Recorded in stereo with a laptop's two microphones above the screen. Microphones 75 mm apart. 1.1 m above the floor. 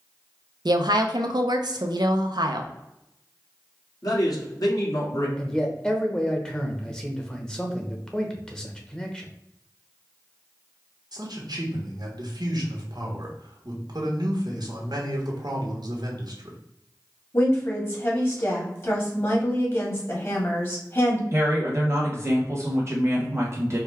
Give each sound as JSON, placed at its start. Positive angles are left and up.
{"t": 0.7, "sound": "a woman speaking", "side_deg": -80, "distance_m": 0.5}
{"t": 4.0, "sound": "a man speaking", "side_deg": 55, "distance_m": 1.9}
{"t": 5.4, "sound": "a man speaking", "side_deg": 10, "distance_m": 1.1}
{"t": 11.1, "sound": "a man speaking", "side_deg": -70, "distance_m": 1.2}
{"t": 17.3, "sound": "a woman speaking", "side_deg": 40, "distance_m": 2.0}
{"t": 21.3, "sound": "a woman speaking", "side_deg": -40, "distance_m": 0.8}